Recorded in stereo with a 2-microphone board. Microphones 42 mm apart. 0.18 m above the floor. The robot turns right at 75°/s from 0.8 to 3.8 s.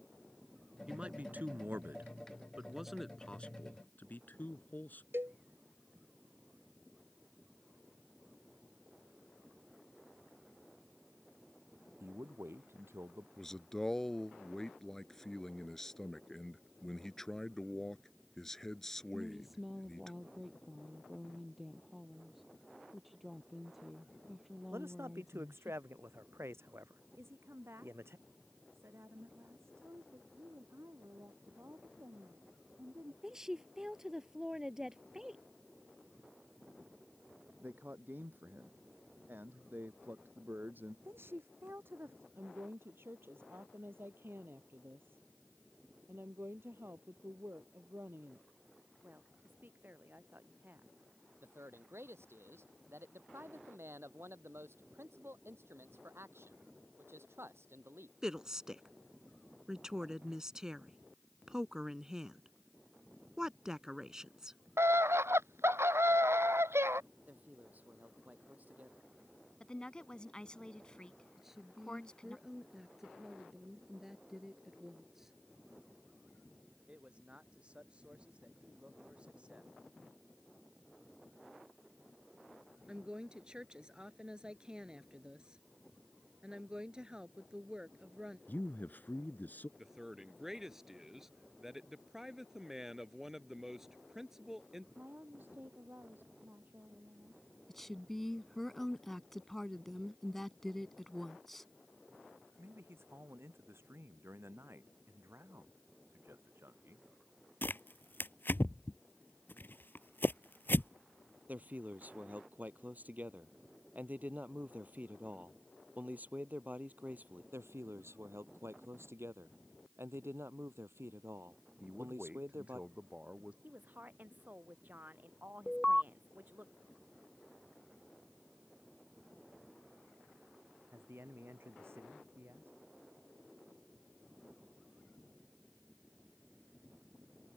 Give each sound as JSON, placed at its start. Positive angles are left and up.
{"t": 0.9, "sound": "a man speaking", "azimuth_deg": -155}
{"t": 5.1, "sound": "a cowbell", "side_deg": -65}
{"t": 12.0, "sound": "a man speaking", "side_deg": -70}
{"t": 13.4, "sound": "a man speaking", "side_deg": 10}
{"t": 19.1, "sound": "a woman speaking", "side_deg": 0}
{"t": 24.7, "sound": "a man speaking", "side_deg": -80}
{"t": 27.2, "sound": "a woman speaking", "side_deg": -80}
{"t": 29.7, "sound": "a woman speaking", "side_deg": -80}
{"t": 33.2, "sound": "a woman speaking", "side_deg": -10}
{"t": 37.6, "sound": "a man speaking", "side_deg": -50}
{"t": 41.0, "sound": "a woman speaking", "side_deg": -65}
{"t": 42.4, "sound": "a woman speaking", "side_deg": -65}
{"t": 49.0, "sound": "a woman speaking", "side_deg": -55}
{"t": 51.4, "sound": "a man speaking", "side_deg": -75}
{"t": 58.2, "sound": "a woman speaking", "side_deg": -15}
{"t": 64.8, "sound": "a scream", "side_deg": -80}
{"t": 67.3, "sound": "a man speaking", "side_deg": -40}
{"t": 69.6, "sound": "a woman speaking", "side_deg": 20}
{"t": 71.4, "sound": "a woman speaking", "side_deg": -5}
{"t": 76.9, "sound": "a man speaking", "side_deg": -25}
{"t": 82.9, "sound": "a woman speaking", "side_deg": -20}
{"t": 88.5, "sound": "a man speaking", "side_deg": 45}
{"t": 89.8, "sound": "a man speaking", "side_deg": -10}
{"t": 95.0, "sound": "a woman speaking", "side_deg": -50}
{"t": 97.7, "sound": "a woman speaking", "side_deg": 5}
{"t": 102.6, "sound": "a man speaking", "side_deg": -75}
{"t": 107.6, "sound": "tearing paper", "side_deg": 55}
{"t": 111.5, "sound": "a man speaking", "side_deg": -40}
{"t": 117.5, "sound": "a man speaking", "side_deg": -75}
{"t": 121.8, "sound": "a man speaking", "side_deg": -30}
{"t": 123.6, "sound": "a woman speaking", "side_deg": -45}
{"t": 125.7, "sound": "an alarm", "side_deg": 5}
{"t": 130.9, "sound": "a man speaking", "side_deg": -65}